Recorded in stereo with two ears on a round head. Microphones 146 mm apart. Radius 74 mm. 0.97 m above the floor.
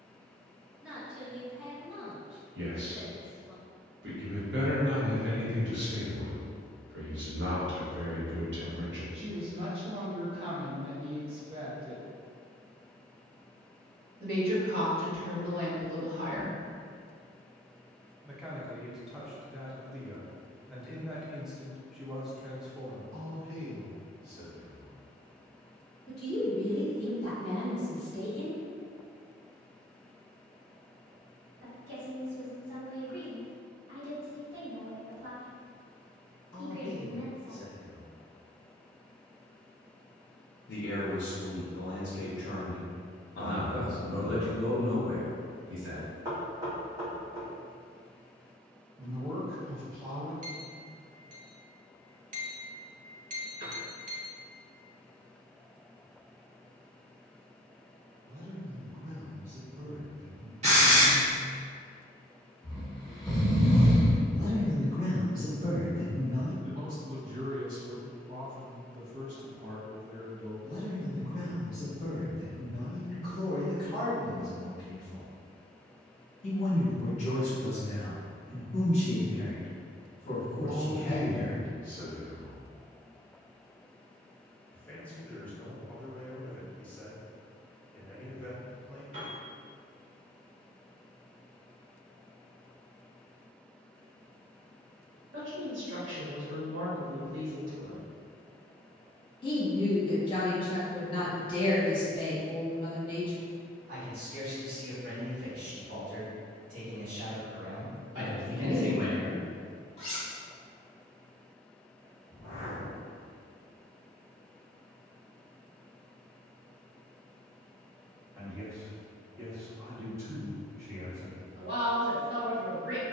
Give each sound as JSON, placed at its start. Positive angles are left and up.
{"t": 0.8, "sound": "a woman speaking", "side_deg": -5, "distance_m": 0.7}
{"t": 2.5, "sound": "a man speaking", "side_deg": -75, "distance_m": 1.0}
{"t": 9.1, "sound": "a woman speaking", "side_deg": -35, "distance_m": 0.7}
{"t": 14.2, "sound": "a woman speaking", "side_deg": -60, "distance_m": 1.2}
{"t": 18.2, "sound": "a man speaking", "side_deg": -5, "distance_m": 0.5}
{"t": 23.1, "sound": "a man speaking", "side_deg": -25, "distance_m": 0.7}
{"t": 26.1, "sound": "a woman speaking", "side_deg": 50, "distance_m": 0.9}
{"t": 31.6, "sound": "a woman speaking", "side_deg": -45, "distance_m": 1.3}
{"t": 36.5, "sound": "a man speaking", "side_deg": 35, "distance_m": 0.7}
{"t": 40.7, "sound": "a man speaking", "side_deg": 65, "distance_m": 0.5}
{"t": 43.4, "sound": "a man speaking", "side_deg": -80, "distance_m": 1.2}
{"t": 46.2, "sound": "knocking", "side_deg": -25, "distance_m": 0.7}
{"t": 49.0, "sound": "a woman speaking", "side_deg": 5, "distance_m": 0.9}
{"t": 50.4, "sound": "a clink", "side_deg": -50, "distance_m": 0.5}
{"t": 53.6, "sound": "a piano", "side_deg": -65, "distance_m": 1.4}
{"t": 58.3, "sound": "a man speaking", "side_deg": -15, "distance_m": 1.0}
{"t": 60.6, "sound": "a hiss", "side_deg": -40, "distance_m": 1.0}
{"t": 62.6, "sound": "snoring", "side_deg": 0, "distance_m": 0.6}
{"t": 64.3, "sound": "a man speaking", "side_deg": -55, "distance_m": 1.5}
{"t": 66.6, "sound": "a man speaking", "side_deg": -45, "distance_m": 1.5}
{"t": 70.6, "sound": "a man speaking", "side_deg": 25, "distance_m": 0.9}
{"t": 76.4, "sound": "a man speaking", "side_deg": 40, "distance_m": 1.0}
{"t": 80.7, "sound": "a man speaking", "side_deg": -50, "distance_m": 1.6}
{"t": 84.7, "sound": "a man speaking", "side_deg": 10, "distance_m": 0.8}
{"t": 89.1, "sound": "a piano", "side_deg": -45, "distance_m": 1.5}
{"t": 95.3, "sound": "a woman speaking", "side_deg": -80, "distance_m": 1.1}
{"t": 99.4, "sound": "a woman speaking", "side_deg": 30, "distance_m": 1.0}
{"t": 103.9, "sound": "a man speaking", "side_deg": -60, "distance_m": 1.3}
{"t": 108.1, "sound": "a man speaking", "side_deg": -40, "distance_m": 1.1}
{"t": 110.0, "sound": "cutlery clinking", "side_deg": 35, "distance_m": 0.7}
{"t": 112.3, "sound": "a whoosh", "side_deg": 25, "distance_m": 1.0}
{"t": 118.3, "sound": "a man speaking", "side_deg": -20, "distance_m": 0.9}
{"t": 121.5, "sound": "a woman speaking", "side_deg": -70, "distance_m": 1.4}